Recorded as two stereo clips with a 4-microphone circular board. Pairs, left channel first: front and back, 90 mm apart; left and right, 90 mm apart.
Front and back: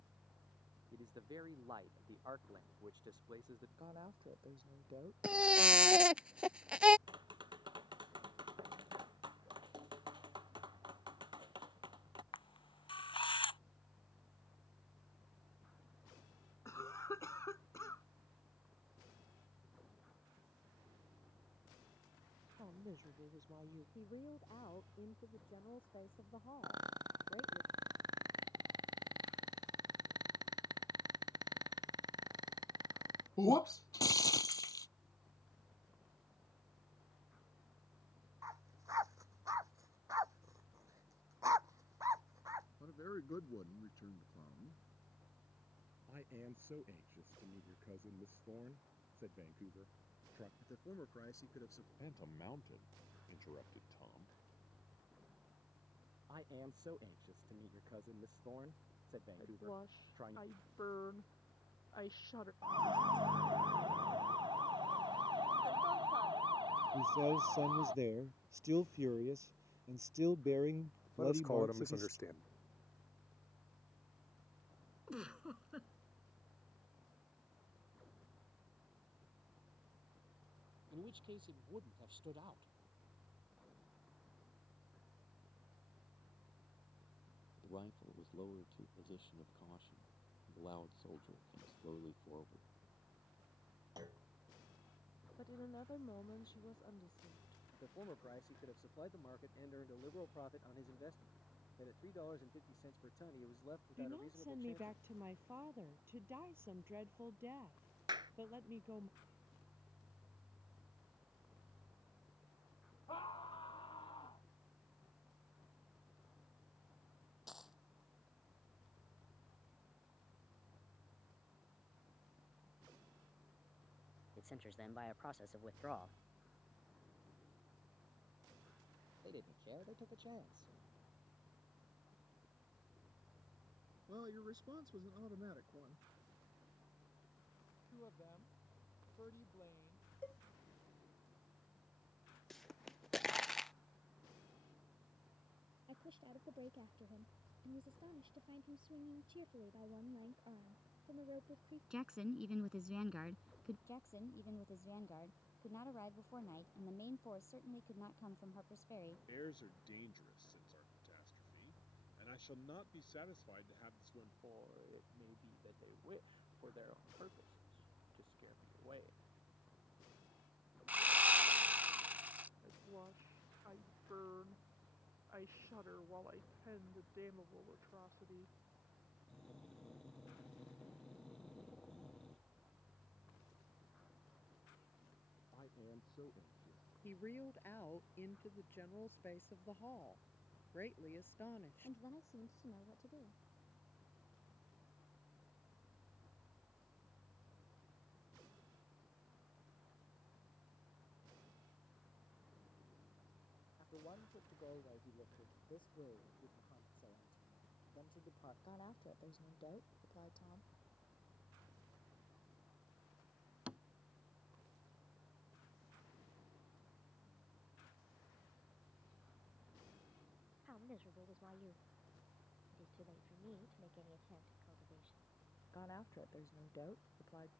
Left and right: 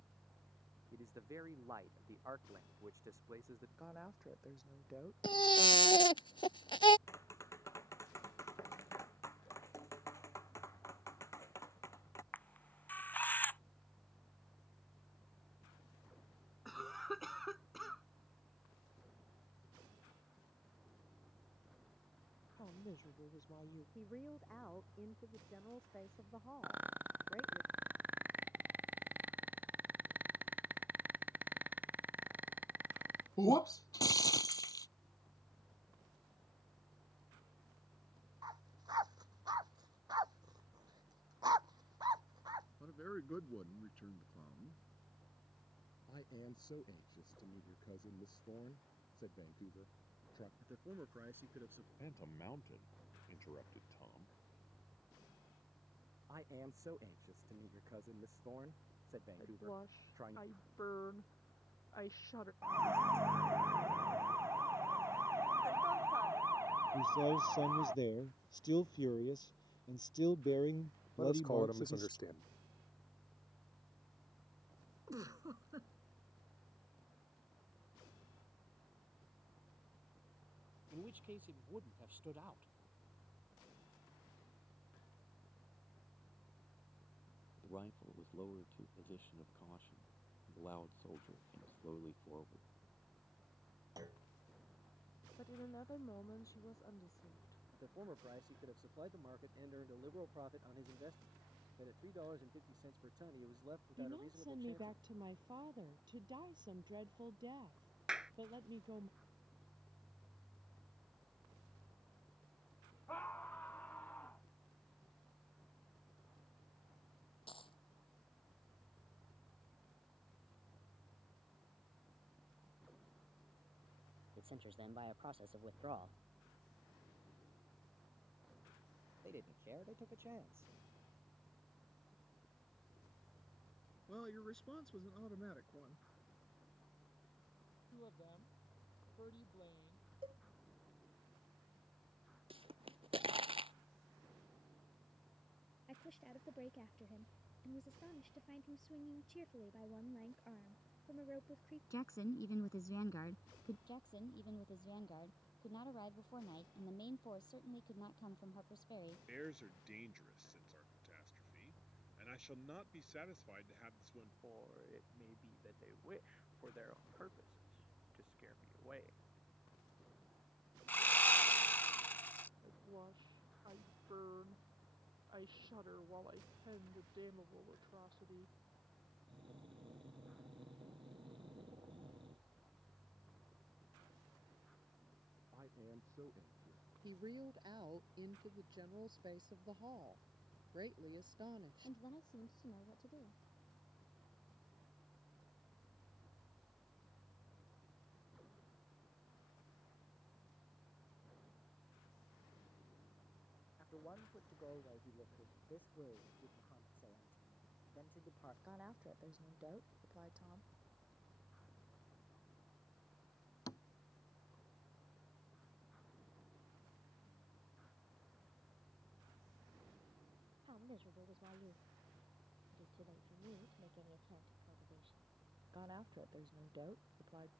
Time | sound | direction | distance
0.9 | a man speaking | 145° right | ?
3.8 | a woman speaking | 175° right | ?
5.2 | a baby crying | 100° left | ?
7.1 | tapping | 150° left | ?
12.3 | a camera shutter | 20° left | ?
16.6 | a cough | straight ahead | ?
22.6 | a woman speaking | 135° left | ?
23.9 | a woman speaking | 10° left | ?
26.6 | a rattle | 155° right | ?
33.4 | breaking glass | 45° left | ?
38.4 | a dog barking | 130° right | ?
42.8 | a man speaking | 15° left | ?
46.1 | a man speaking | 115° left | ?
50.6 | a man speaking | 35° right | ?
52.0 | a man speaking | 40° left | ?
56.3 | a man speaking | 140° right | ?
59.4 | a woman speaking | 40° left | ?
62.6 | a siren | 150° right | ?
66.9 | a man speaking | 125° left | ?
71.2 | a man speaking | 55° left | ?
75.1 | a giggle | 105° right | ?
80.9 | a man speaking | 160° right | ?
87.6 | a man speaking | 20° left | ?
94.0 | a clunk | 140° right | ?
95.4 | a woman speaking | 40° left | ?
97.7 | a man speaking | 45° right | ?
104.0 | a woman speaking | 120° right | ?
108.1 | a clap | 170° right | ?
113.1 | a scream | 20° left | ?
117.5 | a dropped coin | 95° left | ?
124.4 | a man speaking | 90° right | ?
129.2 | a man speaking | 150° right | ?
134.1 | a woman speaking | 175° left | ?
137.9 | a woman speaking | 60° left | ?
140.2 | a cowbell | 75° right | ?
142.5 | a pop | 90° right | ?
145.9 | a woman speaking | 175° left | ?
151.9 | a woman speaking | 105° left | ?
153.9 | a woman speaking | 55° left | ?
159.3 | a man speaking | 5° right | ?
164.4 | a man speaking | 170° right | ?
170.9 | sawing | 130° left | ?
172.6 | a woman speaking | 125° right | ?
179.3 | breathing | 80° right | ?
185.5 | a man speaking | 35° right | ?
187.0 | a woman speaking | 65° right | ?
191.8 | a woman speaking | 55° left | ?
203.8 | a man speaking | 20° left | ?
208.6 | a woman speaking | 10° right | ?
213.7 | tapping | 110° left | ?
220.7 | a woman speaking | 105° right | ?
225.7 | a woman speaking | 55° right | ?